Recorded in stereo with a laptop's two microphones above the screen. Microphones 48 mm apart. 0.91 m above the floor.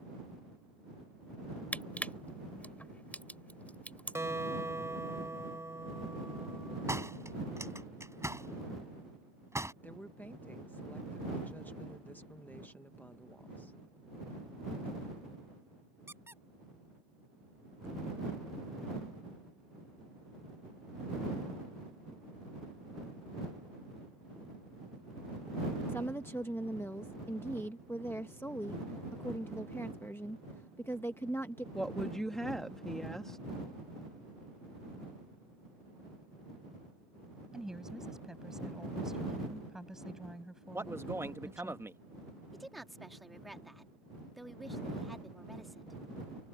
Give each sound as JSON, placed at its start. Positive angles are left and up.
{"t": 1.7, "sound": "crushing", "side_deg": 30}
{"t": 4.2, "sound": "a guitar", "side_deg": -75}
{"t": 6.9, "sound": "a door slam", "side_deg": -75}
{"t": 9.8, "sound": "a woman speaking", "side_deg": 35}
{"t": 16.1, "sound": "a squeak", "side_deg": -60}
{"t": 25.9, "sound": "a woman speaking", "side_deg": 50}
{"t": 31.8, "sound": "a woman speaking", "side_deg": 10}
{"t": 37.5, "sound": "a woman speaking", "side_deg": -10}
{"t": 40.7, "sound": "a man speaking", "side_deg": -60}
{"t": 42.5, "sound": "a woman speaking", "side_deg": 0}